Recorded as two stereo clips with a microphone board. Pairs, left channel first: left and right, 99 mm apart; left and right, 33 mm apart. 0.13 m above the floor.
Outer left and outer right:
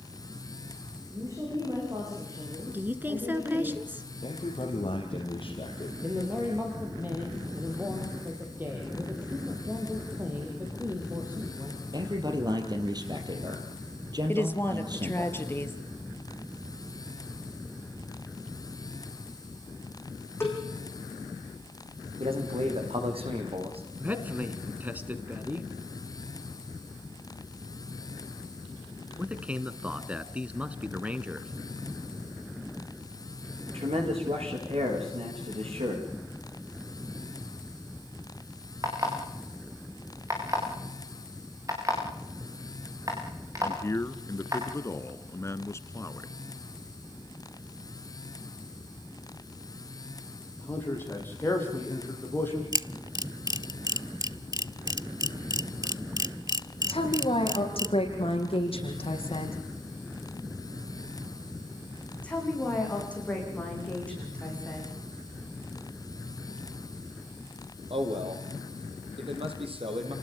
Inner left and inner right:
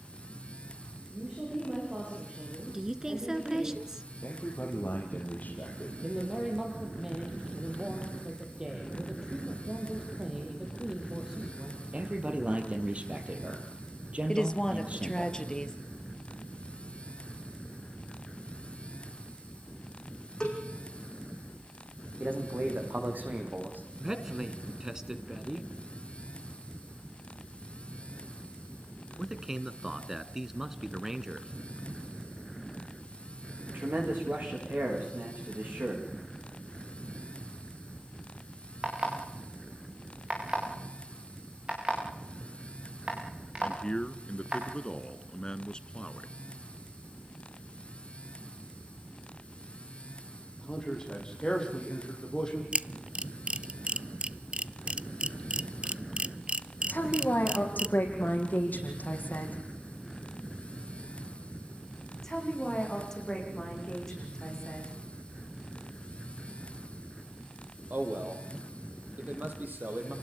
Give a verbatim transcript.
Do you think so, Patience? Everybody liked and respected. In the merry month of May, in the morning of the day, with a troop of gamblers playing, the queen horses went. Everybody liked and respected her. Gentle, it is one of the simple tragedies. He doesn't believe that public swimming pools. Dreadfully, protested Betty. With it came the thought that these must be the Rangers. A tremendous rush of hair snatched at his shirt. And here, in the thick of it all, a man was plowing. Hunters had scarcely entered the bushes. Tell me why I ought to break my engagement, I said. Tell me why I ought to break my engagement, I said. Oh well, if it must be so, it must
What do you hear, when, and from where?
1.1 s a woman speaking: 30° right (ahead or behind), 10 m; by 3.7 s 45° right (ahead or behind), 8 m
2.7 s a woman speaking: 20° right (ahead or behind), 1.7 m
4.2 s a man speaking: 55° left (ahead or behind), 4 m
6.0 s a man speaking: 20° right (ahead or behind), 4.5 m
11.9 s a man speaking: 45° right (ahead or behind), 3 m
14.3 s a woman speaking: 25° left (ahead or behind), 3 m
20.4 s a cowbell: 25° left (ahead or behind), 5 m
22.2 s a man speaking: 70° right (ahead or behind), 6 m
24.0 s a man speaking: 20° right (ahead or behind), 1.6 m
29.2 s a man speaking: 15° right (ahead or behind), 1.1 m
33.7 s a man speaking: 80° right, 8.5 m
38.8 s an alarm clock: 35° right (ahead or behind), 9 m
43.6 s a man speaking: 30° left (ahead or behind), 1.2 m
50.6 s a man speaking: 20° left (ahead or behind), 6.5 m
52.7 s a camera shutter: 40° right (ahead or behind), 0.5 m
56.9 s a woman speaking: 65° left (ahead or behind), 6 m
62.2 s a woman speaking: 15° left (ahead or behind), 10 m
67.9 s a man speaking: 70° right (ahead or behind), 4.5 m